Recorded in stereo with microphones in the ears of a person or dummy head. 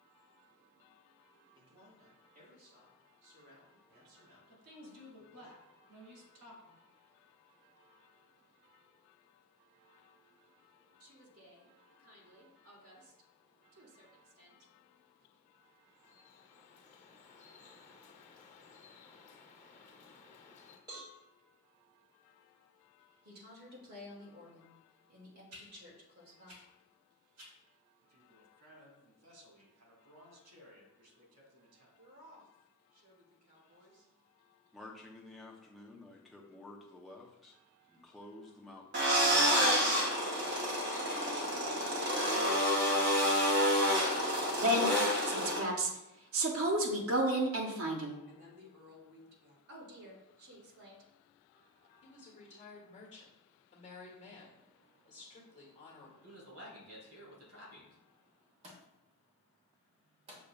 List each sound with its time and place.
1.5 s a man speaking: 20° right (ahead or behind), 1.2 m; by 5.5 s 85° right, 3.5 m
4.5 s a woman speaking: 85° right, 1.8 m
11.0 s a woman speaking: 65° right (ahead or behind), 0.9 m
15.9 s dripping: 40° left (ahead or behind), 0.8 m
20.9 s a cowbell: 20° right (ahead or behind), 1.6 m
23.2 s a woman speaking: 50° right (ahead or behind), 1.1 m
25.5 s a whoosh: 65° right (ahead or behind), 1.3 m
28.0 s a man speaking: 80° right, 1.6 m
32.0 s a woman speaking: 70° right (ahead or behind), 1.2 m
34.7 s a man speaking: centre (ahead or behind), 0.7 m
38.9 s a drill: 50° right (ahead or behind), 0.7 m
44.6 s a woman speaking: 60° right (ahead or behind), 0.7 m
48.3 s a woman speaking: 60° right (ahead or behind), 1.4 m
49.7 s a woman speaking: 70° right (ahead or behind), 1.5 m
52.0 s a woman speaking: 30° left (ahead or behind), 1.5 m
56.2 s a man speaking: 75° right (ahead or behind), 1.9 m
58.6 s a thud: 30° right (ahead or behind), 0.8 m